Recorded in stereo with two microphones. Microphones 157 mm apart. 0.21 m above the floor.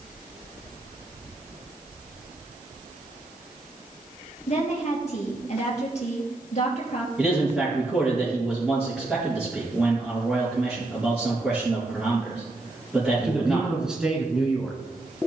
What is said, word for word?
Then they had tea, and after tea, Doctor It Crawford. is in fact recorded that he was once expected to speak when on a royal commission about some question of chronometers, but that he to the would people not. of the state of New York.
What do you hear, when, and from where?
4.5 s a woman speaking: 45° left (ahead or behind), 3.5 m
7.2 s a man speaking: centre (ahead or behind), 4.5 m
13.2 s a man speaking: 5° right (ahead or behind), 2.5 m